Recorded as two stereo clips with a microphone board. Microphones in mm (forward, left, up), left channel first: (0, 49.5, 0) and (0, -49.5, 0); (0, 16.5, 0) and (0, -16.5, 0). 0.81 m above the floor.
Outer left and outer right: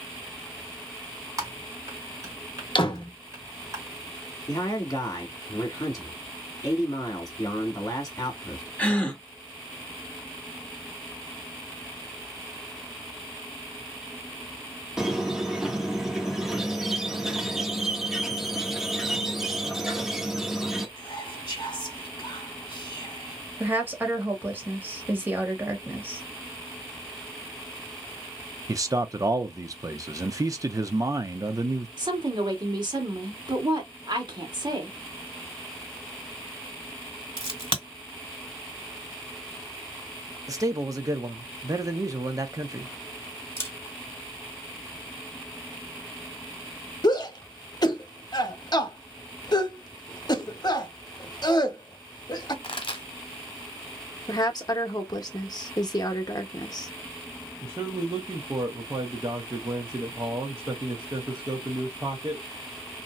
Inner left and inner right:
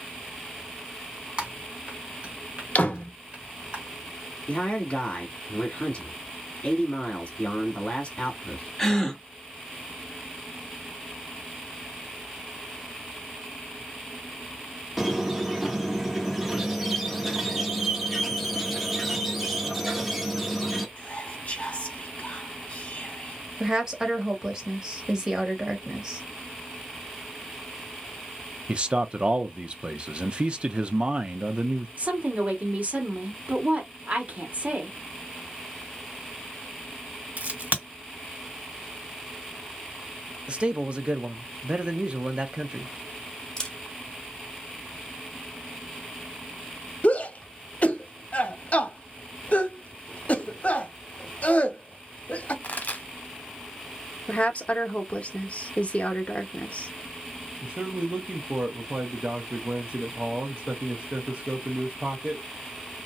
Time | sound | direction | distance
1.4 | typing on a keyboard | 35° right (ahead or behind) | 1.5 m
2.8 | a door slam | 50° left (ahead or behind) | 0.8 m
4.5 | a man speaking | 35° left (ahead or behind) | 1.4 m
8.8 | a gasp | 15° left (ahead or behind) | 0.8 m
15.0 | a squeak | 5° right (ahead or behind) | 0.8 m
21.0 | whispering | 45° left (ahead or behind) | 1.1 m
23.6 | a woman speaking | 20° right (ahead or behind) | 1.4 m
28.7 | a man speaking | 35° right (ahead or behind) | 0.5 m
32.0 | a woman speaking | 50° right (ahead or behind) | 1.5 m
37.4 | a crack | 60° right (ahead or behind) | 1.7 m
40.5 | a man speaking | 35° right (ahead or behind) | 0.7 m
43.6 | a camera shutter | 25° left (ahead or behind) | 1.3 m
47.0 | a shout | 45° left (ahead or behind) | 0.7 m
52.6 | a pop | 60° left (ahead or behind) | 0.8 m
54.3 | a woman speaking | 40° left (ahead or behind) | 0.8 m
57.6 | a man speaking | 30° right (ahead or behind) | 0.8 m